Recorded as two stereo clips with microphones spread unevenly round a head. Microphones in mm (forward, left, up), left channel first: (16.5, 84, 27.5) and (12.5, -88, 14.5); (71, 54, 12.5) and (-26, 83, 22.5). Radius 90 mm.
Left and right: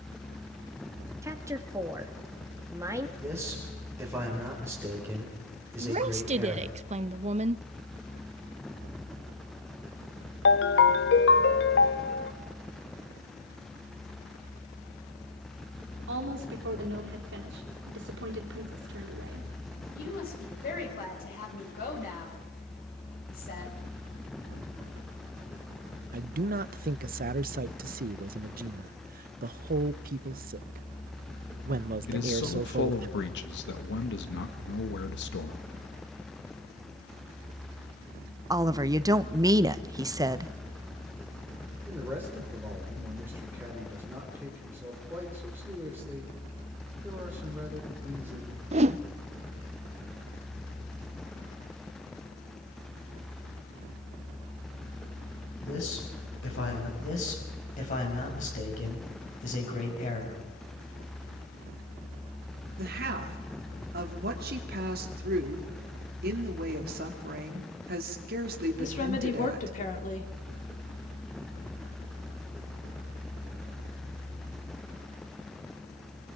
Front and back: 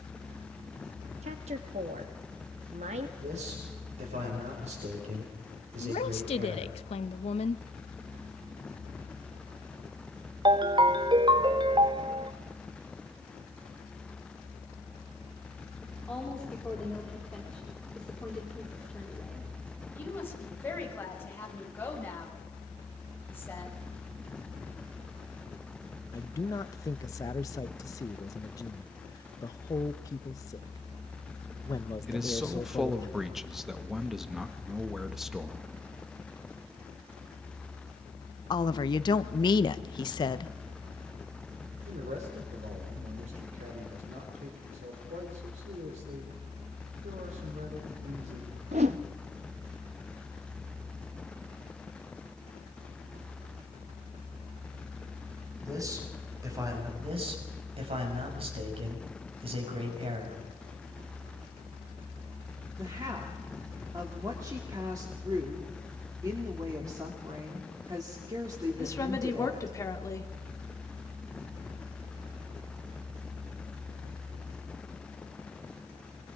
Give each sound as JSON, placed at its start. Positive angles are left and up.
{"t": 1.2, "sound": "a woman speaking", "azimuth_deg": -165, "distance_m": 1.8}
{"t": 3.2, "sound": "a man speaking", "azimuth_deg": -165, "distance_m": 5.0}
{"t": 5.8, "sound": "a woman speaking", "azimuth_deg": -40, "distance_m": 0.7}
{"t": 10.4, "sound": "a ringtone", "azimuth_deg": 120, "distance_m": 0.9}
{"t": 16.1, "sound": "a woman speaking", "azimuth_deg": -100, "distance_m": 3.5}
{"t": 19.9, "sound": "a woman speaking", "azimuth_deg": 50, "distance_m": 6.5}
{"t": 26.1, "sound": "a man speaking", "azimuth_deg": -70, "distance_m": 0.6}
{"t": 32.1, "sound": "a man speaking", "azimuth_deg": 75, "distance_m": 1.6}
{"t": 38.5, "sound": "a woman speaking", "azimuth_deg": -30, "distance_m": 0.8}
{"t": 41.9, "sound": "a man speaking", "azimuth_deg": -170, "distance_m": 3.5}
{"t": 48.7, "sound": "a whoosh", "azimuth_deg": -145, "distance_m": 0.5}
{"t": 55.6, "sound": "a man speaking", "azimuth_deg": 110, "distance_m": 6.0}
{"t": 57.0, "sound": "a man speaking", "azimuth_deg": 140, "distance_m": 5.5}
{"t": 62.8, "sound": "a woman speaking", "azimuth_deg": -125, "distance_m": 2.5}
{"t": 68.8, "sound": "a woman speaking", "azimuth_deg": 40, "distance_m": 2.5}